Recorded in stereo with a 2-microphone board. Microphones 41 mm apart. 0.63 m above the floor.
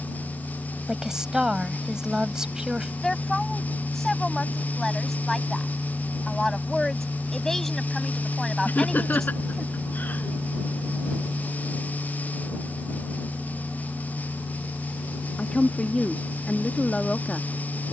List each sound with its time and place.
0.9 s a woman speaking: 15° right (ahead or behind)
3.0 s a woman speaking: 10° left (ahead or behind)
8.7 s laughter: 45° left (ahead or behind)
15.4 s a woman speaking: 15° left (ahead or behind)